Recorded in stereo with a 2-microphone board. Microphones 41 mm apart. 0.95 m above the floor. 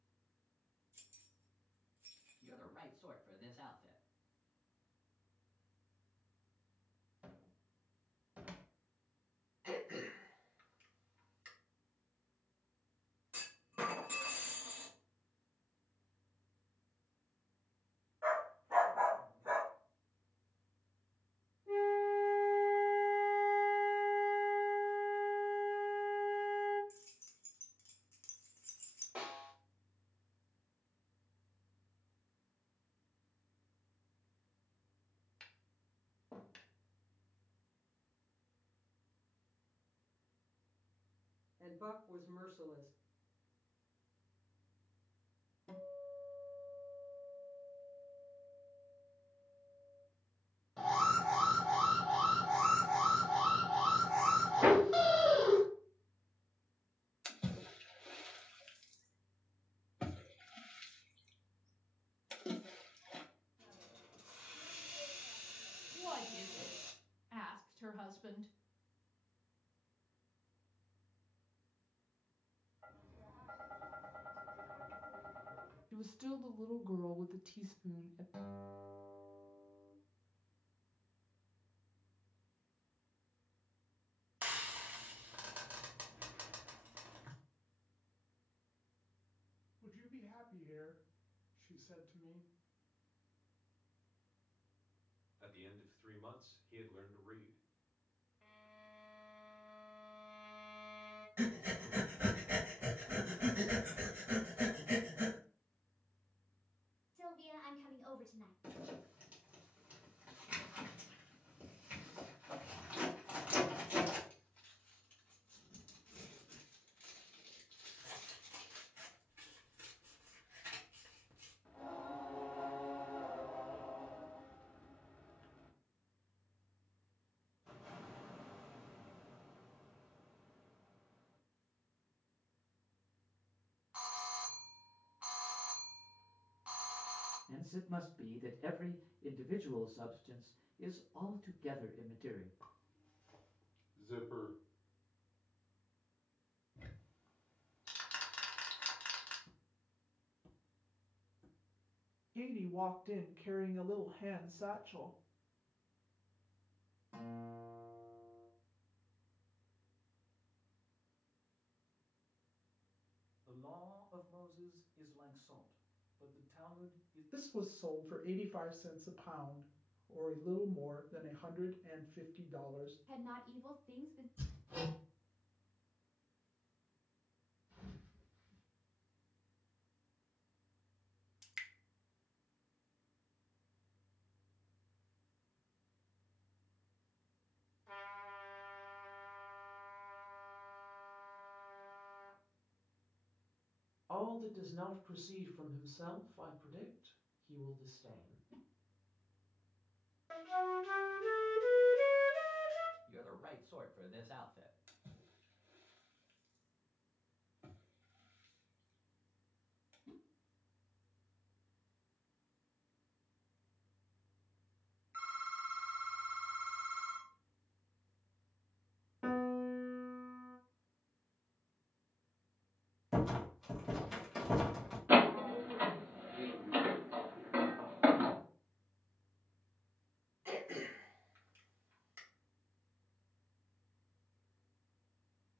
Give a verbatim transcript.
You're the right sort for this outfit. And Buck was merciless. "What is it?" asked her husband. She was still the little girl with the teaspoon at "Would you be happy here?" she said to me. At the end of three months, he had learned to read. "Sylvia, I'm coming over tonight." Hence it must be that every individual substance is altogether immaterial. Zipper. Katie walked in carrying a little hand satchel. The law of Moses is like salt, but the Talmud is... This was sold for eighty-five cents a pound, or a little more than one hundred fifty dollars. Had not evil things been... All that does not proceed from himself, I predict, he will disdain. You're the right sort for this outfit.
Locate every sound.
0.9 s keys jangling: 70° right (ahead or behind), 0.8 m; by 2.6 s 35° right (ahead or behind), 1.1 m
2.4 s a man speaking: 30° right (ahead or behind), 2 m
7.2 s a cupboard door: 35° right (ahead or behind), 0.5 m
9.6 s throat clearing: 40° right (ahead or behind), 1.9 m
13.3 s a clunk: 55° right (ahead or behind), 1.2 m
18.2 s a dog barking: 60° right (ahead or behind), 1.4 m
21.7 s a flute: 50° right (ahead or behind), 1.2 m
26.9 s keys jangling: 75° left (ahead or behind), 0.6 m
29.1 s a snare drum: 30° right (ahead or behind), 1.7 m
35.4 s tapping: 20° left (ahead or behind), 0.7 m
41.6 s a woman speaking: 75° right (ahead or behind), 1.1 m
45.7 s a guitar: 20° left (ahead or behind), 0.6 m
50.8 s an alarm: 5° left (ahead or behind), 1.6 m
54.6 s hammering: 70° right (ahead or behind), 0.8 m
57.2 s a splash: 20° left (ahead or behind), 0.5 m
63.6 s a hiss: 25° right (ahead or behind), 1.2 m
65.9 s a woman speaking: 10° right (ahead or behind), 1.0 m
72.8 s tapping: 70° right (ahead or behind), 1.0 m
75.9 s a woman speaking: 20° right (ahead or behind), 0.5 m
78.3 s a guitar: 20° right (ahead or behind), 0.8 m
84.4 s frying: 50° right (ahead or behind), 0.7 m
89.8 s a man speaking: 45° left (ahead or behind), 1.3 m
95.4 s a man speaking: 35° right (ahead or behind), 1.6 m
98.4 s a violin: 10° right (ahead or behind), 0.5 m
101.4 s breathing: 65° right (ahead or behind), 1.7 m
107.2 s a woman speaking: 20° left (ahead or behind), 1.2 m
108.6 s a zipper: 40° right (ahead or behind), 1.6 m
114.3 s crumpling: 40° left (ahead or behind), 1.3 m
117.9 s scissors: 70° right (ahead or behind), 1.1 m
121.7 s singing: 30° left (ahead or behind), 0.6 m
127.7 s an explosion: 5° left (ahead or behind), 1.5 m
133.9 s a doorbell: 30° right (ahead or behind), 1.0 m
137.5 s a man speaking: 10° right (ahead or behind), 1.7 m
142.6 s a zipper: 30° left (ahead or behind), 0.8 m
146.8 s ticking: 40° left (ahead or behind), 0.7 m
149.5 s footsteps: 20° right (ahead or behind), 0.9 m; by 151.6 s 60° right (ahead or behind), 1.7 m
152.3 s a woman speaking: 55° right (ahead or behind), 0.5 m
157.1 s a guitar: 75° right (ahead or behind), 1.4 m
163.4 s a man speaking: 80° right, 1.6 m
167.3 s a woman speaking: 40° right (ahead or behind), 1.0 m
173.1 s a woman speaking: 45° right (ahead or behind), 0.9 m
174.4 s hammering: 50° right (ahead or behind), 1.4 m
177.7 s a thud: 45° right (ahead or behind), 1.4 m
181.4 s dripping: 15° right (ahead or behind), 0.5 m
187.9 s a trumpet: 25° left (ahead or behind), 1.3 m
194.1 s a woman speaking: 70° right (ahead or behind), 1.2 m
198.5 s a whoosh: 40° right (ahead or behind), 1.5 m
200.3 s a flute: 5° right (ahead or behind), 1.0 m
203.1 s a man speaking: 40° right (ahead or behind), 0.9 m
204.9 s a splash: 60° right (ahead or behind), 0.8 m
210.1 s a whoosh: 30° right (ahead or behind), 2 m
215.1 s a phone ringing: 55° right (ahead or behind), 0.8 m
219.2 s a piano: 30° right (ahead or behind), 0.6 m
223.1 s a rattle: centre (ahead or behind), 0.8 m
225.1 s a door slam: 60° right (ahead or behind), 0.7 m
230.4 s throat clearing: 70° right (ahead or behind), 1.4 m